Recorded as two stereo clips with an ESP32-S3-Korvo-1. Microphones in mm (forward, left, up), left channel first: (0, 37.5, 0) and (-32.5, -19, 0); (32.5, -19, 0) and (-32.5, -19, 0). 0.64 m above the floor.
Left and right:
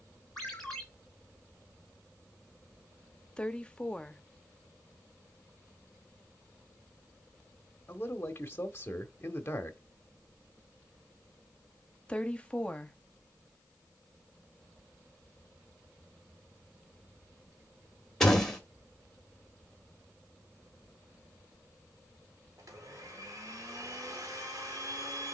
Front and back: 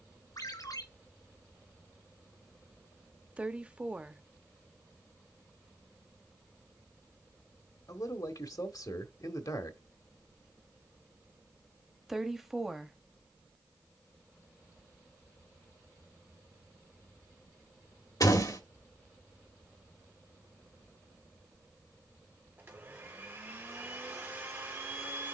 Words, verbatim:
thirty-four. A little like yourself, sir, in the dark. thirty-four.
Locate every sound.
0.4 s a ringtone: 20° right, 3.5 m
3.4 s a woman speaking: 125° left, 0.7 m
7.9 s a man speaking: 5° left, 1.3 m
12.1 s a woman speaking: 105° left, 1.0 m
18.2 s a door slam: 25° right, 2.5 m
22.6 s a blender: 125° right, 2 m